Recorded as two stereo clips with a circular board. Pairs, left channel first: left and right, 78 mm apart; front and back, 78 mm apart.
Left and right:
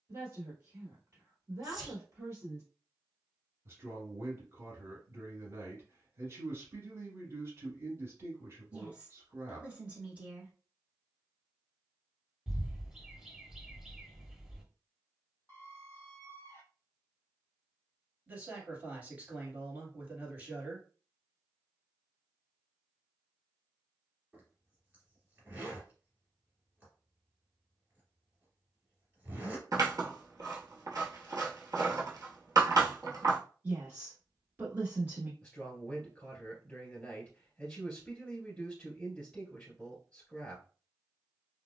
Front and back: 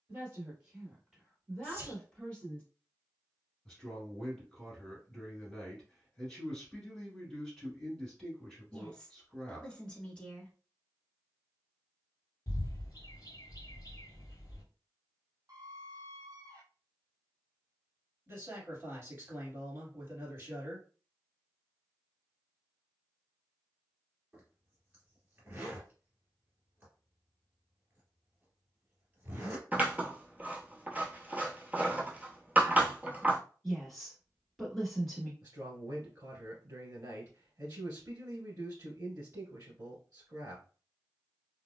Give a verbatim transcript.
But as to her character, that of persons A strong wind caught her during the night, and she was speedily reduced to indistinguishable Yes, scrap. listen to me, dear. The sacrifice, exclaimed Alma, with another shudder. Yes, but listen to me. A strong wind caught her during the night, and she was speedily reduced to indistinguishable scrap.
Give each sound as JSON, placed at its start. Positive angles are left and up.
{"t": 0.1, "sound": "a woman speaking", "azimuth_deg": -130, "distance_m": 1.6}
{"t": 1.6, "sound": "whispering", "azimuth_deg": -175, "distance_m": 1.3}
{"t": 3.6, "sound": "a man speaking", "azimuth_deg": -75, "distance_m": 1.9}
{"t": 8.7, "sound": "a woman speaking", "azimuth_deg": -50, "distance_m": 1.2}
{"t": 12.5, "sound": "a bird", "azimuth_deg": -10, "distance_m": 0.7}
{"t": 15.5, "sound": "a squeak", "azimuth_deg": 145, "distance_m": 0.7}
{"t": 18.3, "sound": "a man speaking", "azimuth_deg": -145, "distance_m": 1.4}
{"t": 24.3, "sound": "a zipper", "azimuth_deg": -135, "distance_m": 2.0}
{"t": 29.7, "sound": "scissors", "azimuth_deg": -115, "distance_m": 0.8}
{"t": 33.6, "sound": "a woman speaking", "azimuth_deg": -85, "distance_m": 1.3}
{"t": 35.4, "sound": "a man speaking", "azimuth_deg": 150, "distance_m": 1.5}